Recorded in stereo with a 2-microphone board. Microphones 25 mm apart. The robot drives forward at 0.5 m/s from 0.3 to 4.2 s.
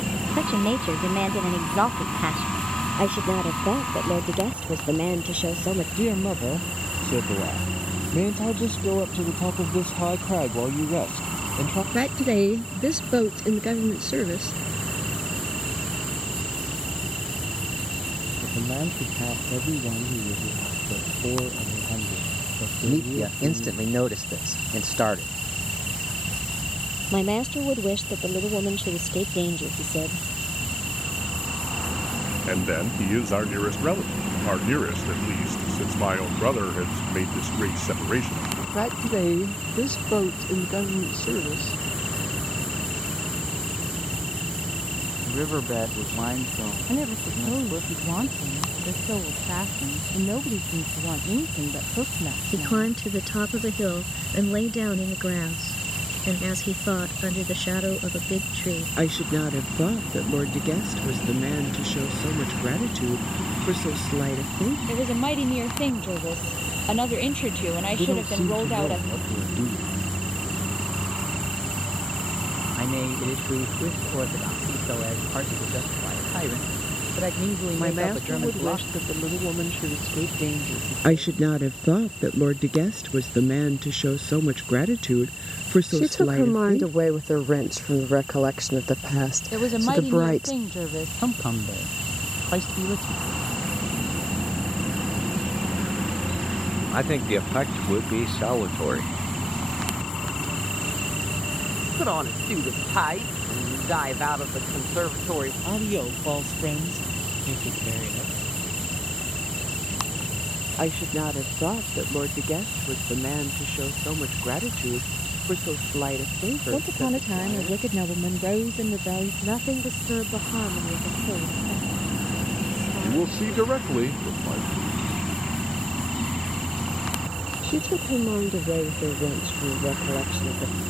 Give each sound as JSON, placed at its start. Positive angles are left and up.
{"t": 0.4, "sound": "a woman speaking", "side_deg": -50}
{"t": 3.0, "sound": "a woman speaking", "side_deg": -55}
{"t": 6.0, "sound": "a man speaking", "side_deg": 55}
{"t": 11.9, "sound": "a woman speaking", "side_deg": -40}
{"t": 18.4, "sound": "a man speaking", "side_deg": -65}
{"t": 22.9, "sound": "a man speaking", "side_deg": -40}
{"t": 27.1, "sound": "a woman speaking", "side_deg": 30}
{"t": 32.5, "sound": "a man speaking", "side_deg": 10}
{"t": 38.7, "sound": "a woman speaking", "side_deg": 55}
{"t": 45.3, "sound": "a man speaking", "side_deg": -30}
{"t": 46.9, "sound": "a woman speaking", "side_deg": -65}
{"t": 52.5, "sound": "a woman speaking", "side_deg": 5}
{"t": 59.0, "sound": "a woman speaking", "side_deg": -15}
{"t": 64.9, "sound": "a woman speaking", "side_deg": 45}
{"t": 68.0, "sound": "a man speaking", "side_deg": -55}
{"t": 72.8, "sound": "a man speaking", "side_deg": -70}
{"t": 77.8, "sound": "a woman speaking", "side_deg": 40}
{"t": 81.0, "sound": "a woman speaking", "side_deg": -25}
{"t": 85.9, "sound": "a woman speaking", "side_deg": -10}
{"t": 89.5, "sound": "a woman speaking", "side_deg": 30}
{"t": 91.2, "sound": "a man speaking", "side_deg": 35}
{"t": 96.9, "sound": "a man speaking", "side_deg": 25}
{"t": 102.0, "sound": "a woman speaking", "side_deg": -65}
{"t": 105.6, "sound": "a man speaking", "side_deg": 0}
{"t": 110.8, "sound": "a woman speaking", "side_deg": -45}
{"t": 116.7, "sound": "a woman speaking", "side_deg": -55}
{"t": 119.4, "sound": "a woman speaking", "side_deg": 15}
{"t": 123.0, "sound": "a man speaking", "side_deg": -55}
{"t": 127.6, "sound": "a woman speaking", "side_deg": -60}